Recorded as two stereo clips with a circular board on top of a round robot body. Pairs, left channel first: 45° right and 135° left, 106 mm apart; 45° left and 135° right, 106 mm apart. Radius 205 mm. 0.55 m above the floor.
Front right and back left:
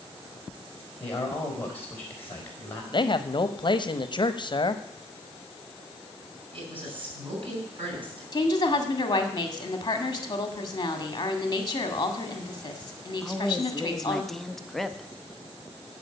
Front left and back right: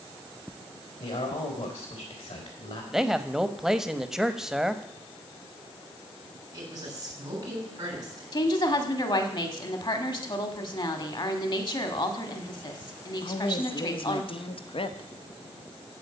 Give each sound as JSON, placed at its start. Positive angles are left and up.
{"t": 1.0, "sound": "a man speaking", "azimuth_deg": 25, "distance_m": 4.0}
{"t": 2.9, "sound": "a man speaking", "azimuth_deg": -50, "distance_m": 1.1}
{"t": 6.5, "sound": "a woman speaking", "azimuth_deg": 175, "distance_m": 7.5}
{"t": 8.3, "sound": "a woman speaking", "azimuth_deg": 5, "distance_m": 2.0}
{"t": 13.2, "sound": "a woman speaking", "azimuth_deg": 40, "distance_m": 1.0}